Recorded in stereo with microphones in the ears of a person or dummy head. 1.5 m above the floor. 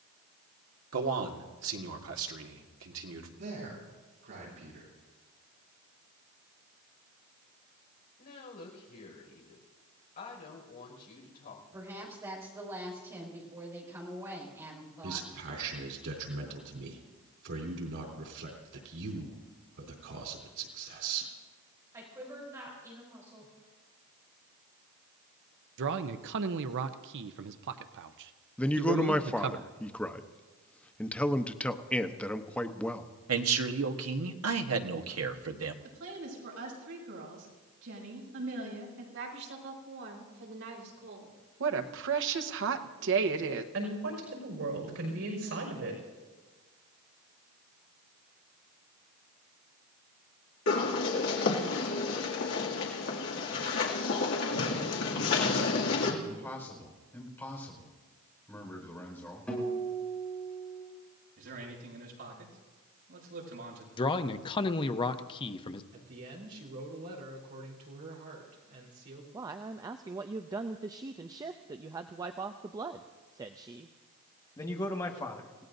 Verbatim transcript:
Go on, Signor Pastrini continued. There, cried Peter. Now look here, Edith. I don't want you to talk. Perhaps that's the last hymn before they come away, Adam thought. This passion is detrimental to me, for you do not reflect that you are the cause of its success. I quivered not in a muscle. Drawing a cunningly wrought key from his pocket pouch. Then you go to my father, he cried, and tell him to tell Aunt that I'm quite well. And surely, O king, I had no care for them. The plan is for us three girls, Jenny, Amelia, and... Wrap yourself up warm, for the night is cold. What a precious hot day it is. And what in the world can be inside of it? Impossible, impossible, murmured Lorenzo. Is there anything in his pockets? Let's lift him onto... Drawing a cunningly wrought key from his... At the end, she wrote a letter according to her heart, and sealed... Why, I'm asking what you've done with the sheet and shift that you had to wipe off the blood, said she. Then you go to my father,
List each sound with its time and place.
0.9 s a man speaking: 75° right (ahead or behind), 1.8 m
3.4 s a man speaking: 60° right (ahead or behind), 9.5 m
8.2 s a woman speaking: 45° left (ahead or behind), 5.5 m
11.7 s a woman speaking: 20° right (ahead or behind), 5.5 m
15.0 s a man speaking: 70° right (ahead or behind), 4 m
21.9 s a woman speaking: 25° right (ahead or behind), 4 m
25.8 s a man speaking: 70° right (ahead or behind), 0.7 m
28.6 s a man speaking: 10° left (ahead or behind), 0.8 m
33.3 s a man speaking: 80° right, 1.2 m
35.8 s a woman speaking: 75° right (ahead or behind), 7 m
39.1 s a woman speaking: 70° right (ahead or behind), 4 m
41.6 s a woman speaking: 70° right (ahead or behind), 1.2 m
43.7 s a woman speaking: 85° right, 5.5 m
50.7 s a bird: 65° left (ahead or behind), 2.5 m
56.2 s a man speaking: 10° left (ahead or behind), 5 m
59.5 s a guitar: 5° left (ahead or behind), 9.5 m
61.4 s a man speaking: 75° right (ahead or behind), 6.5 m
64.0 s a man speaking: 30° left (ahead or behind), 0.8 m
65.9 s a man speaking: 55° right (ahead or behind), 4 m
69.3 s a man speaking: 25° right (ahead or behind), 0.5 m
74.6 s a man speaking: 15° left (ahead or behind), 1.7 m